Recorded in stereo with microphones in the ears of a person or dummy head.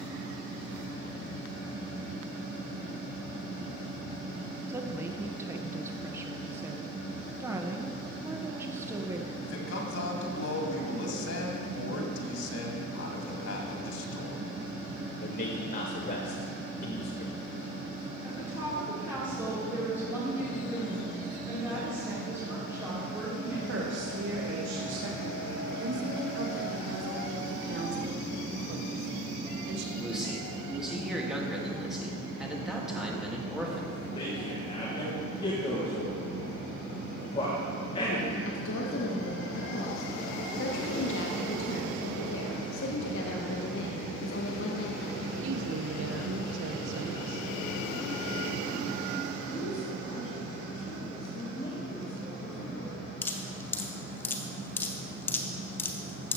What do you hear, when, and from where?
4.7 s a woman speaking: 10° right (ahead or behind), 0.7 m
9.4 s a man speaking: 80° left, 2.0 m
15.2 s a man speaking: 40° left (ahead or behind), 1.0 m
18.2 s a woman speaking: 10° right (ahead or behind), 4.5 m
23.7 s a woman speaking: 65° right (ahead or behind), 1.3 m
25.7 s a woman speaking: 60° right (ahead or behind), 1.5 m
30.0 s a man speaking: centre (ahead or behind), 1.7 m
34.1 s a man speaking: 25° left (ahead or behind), 1.5 m
38.5 s a woman speaking: 75° left (ahead or behind), 1.0 m
45.4 s a woman speaking: 70° right (ahead or behind), 0.6 m
49.5 s a woman speaking: 50° left (ahead or behind), 2.5 m
53.2 s dripping: 5° left (ahead or behind), 0.7 m